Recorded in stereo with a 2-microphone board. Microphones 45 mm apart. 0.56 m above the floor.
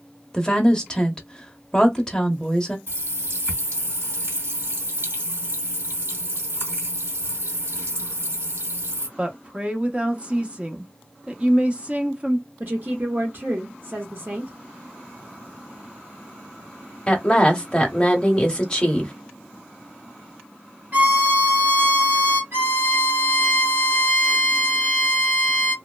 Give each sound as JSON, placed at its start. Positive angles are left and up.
{"t": 0.3, "sound": "a woman speaking", "side_deg": 15, "distance_m": 0.8}
{"t": 2.9, "sound": "a running tap", "side_deg": -70, "distance_m": 2.0}
{"t": 9.2, "sound": "a woman speaking", "side_deg": -25, "distance_m": 0.7}
{"t": 12.6, "sound": "a woman speaking", "side_deg": -50, "distance_m": 1.0}
{"t": 17.1, "sound": "a woman speaking", "side_deg": 20, "distance_m": 0.9}
{"t": 20.9, "sound": "a violin", "side_deg": -35, "distance_m": 0.9}
{"t": 22.5, "sound": "a violin", "side_deg": -50, "distance_m": 1.4}